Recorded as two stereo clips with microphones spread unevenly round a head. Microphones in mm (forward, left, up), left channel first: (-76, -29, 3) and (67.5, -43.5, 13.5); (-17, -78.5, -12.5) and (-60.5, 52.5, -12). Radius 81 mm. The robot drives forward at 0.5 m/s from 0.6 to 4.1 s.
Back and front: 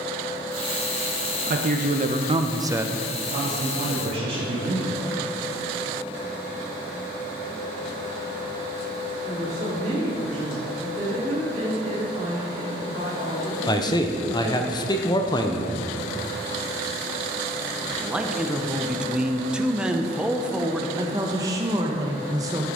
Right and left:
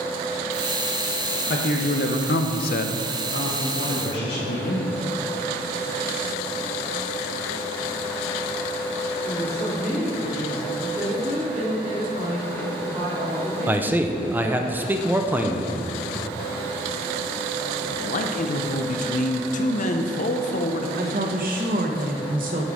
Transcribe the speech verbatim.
I feared you would never come, he said. I see. I have to speak more plainly. Like interval between two men fall forward. I felt assured and so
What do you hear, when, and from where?
1.5 s a man speaking: 30° right, 0.9 m; by 3.0 s 95° right, 0.5 m
3.3 s a man speaking: 45° right, 2 m; by 4.9 s 50° right, 1.8 m
9.2 s a woman speaking: 50° left, 3 m
13.7 s a man speaking: 175° left, 0.7 m
17.8 s a man speaking: 90° right, 0.8 m
21.0 s a woman speaking: 65° left, 0.9 m